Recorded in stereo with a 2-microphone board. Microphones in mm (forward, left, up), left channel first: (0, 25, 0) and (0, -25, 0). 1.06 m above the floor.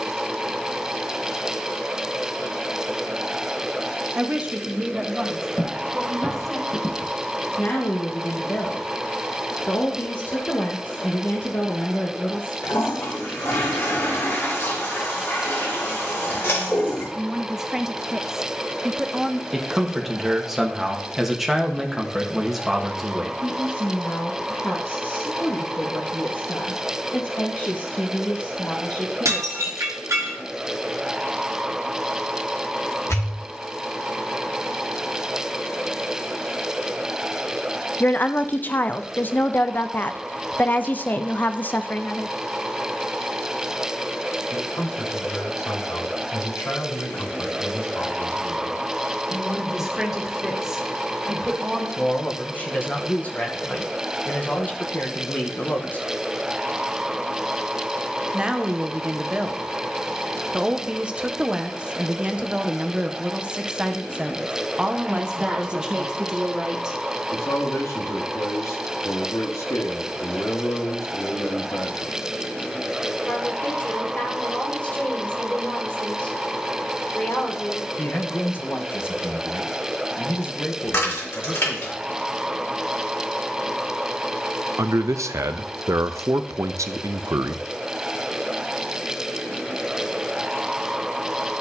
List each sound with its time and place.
4.2 s a woman speaking: 35° right (ahead or behind), 1.1 m; by 6.6 s centre (ahead or behind), 2 m
5.6 s footsteps: 45° left (ahead or behind), 4.5 m; by 7.1 s 35° left (ahead or behind), 4 m
7.6 s a woman speaking: 55° left (ahead or behind), 1.1 m
12.6 s a toilet flushing: 60° left (ahead or behind), 3.5 m
17.1 s a woman speaking: 10° right (ahead or behind), 0.5 m
19.5 s a man speaking: 5° right (ahead or behind), 1.2 m
23.4 s a woman speaking: 60° left (ahead or behind), 1.3 m
29.2 s dishes clattering: 85° right, 1.2 m
33.1 s a pop: 75° left (ahead or behind), 2.5 m
38.0 s a woman speaking: 35° left (ahead or behind), 0.5 m
44.5 s a man speaking: 85° left, 4 m
49.3 s a woman speaking: 10° right (ahead or behind), 2.5 m
52.0 s a man speaking: 30° left (ahead or behind), 0.8 m
58.3 s a woman speaking: 20° right (ahead or behind), 0.6 m
65.1 s a woman speaking: 15° right (ahead or behind), 1.9 m
67.3 s a man speaking: 85° left, 1.4 m
73.3 s a woman speaking: 30° left (ahead or behind), 2.5 m
78.0 s a man speaking: 45° left (ahead or behind), 1.0 m
80.9 s a crack: 55° left (ahead or behind), 3 m
84.8 s a man speaking: 80° right, 0.5 m